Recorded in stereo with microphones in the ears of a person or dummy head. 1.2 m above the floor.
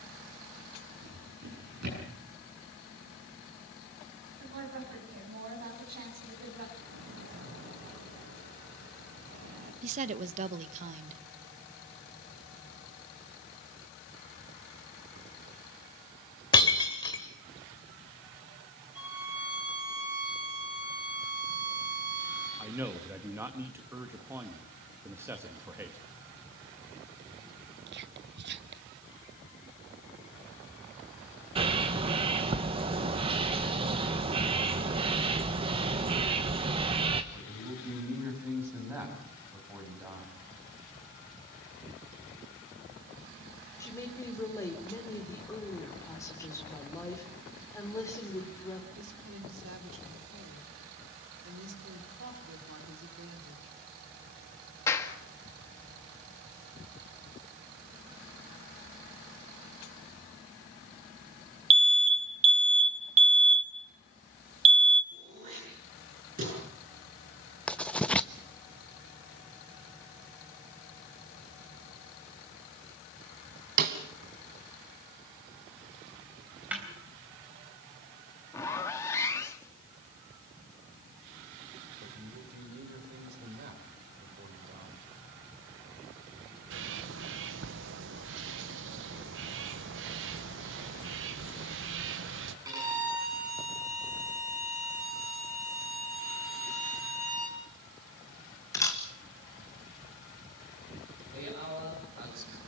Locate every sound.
1.0 s a drawer: 55° right (ahead or behind), 9 m
4.4 s a woman speaking: 50° right (ahead or behind), 7 m
6.8 s a splash: 60° right (ahead or behind), 5 m
9.8 s a woman speaking: 45° right (ahead or behind), 1.0 m
16.5 s breaking glass: 25° left (ahead or behind), 1.7 m
18.9 s a violin: 5° right (ahead or behind), 4.5 m
22.6 s a man speaking: 10° right (ahead or behind), 1.5 m
27.9 s whispering: 50° right (ahead or behind), 0.5 m
31.6 s a bird: 30° right (ahead or behind), 1.1 m
37.3 s a man speaking: 10° right (ahead or behind), 8.5 m
43.8 s a woman speaking: 15° left (ahead or behind), 3.5 m
49.0 s a woman speaking: 85° right, 4 m
54.9 s a clap: 20° left (ahead or behind), 1.8 m
61.7 s an alarm: 35° right (ahead or behind), 1.7 m
65.1 s throat clearing: 40° right (ahead or behind), 9.5 m
67.7 s writing: 5° left (ahead or behind), 0.5 m
73.8 s a snare drum: 55° right (ahead or behind), 2.5 m
76.7 s a snare drum: 5° right (ahead or behind), 3.5 m
78.5 s a zipper: 20° left (ahead or behind), 1.4 m
82.0 s a man speaking: 60° right (ahead or behind), 5.5 m
86.7 s a bird: 65° right (ahead or behind), 0.9 m
92.7 s a violin: 20° right (ahead or behind), 6.5 m
98.7 s a camera shutter: 15° left (ahead or behind), 1.8 m
101.3 s a man speaking: 45° right (ahead or behind), 8.5 m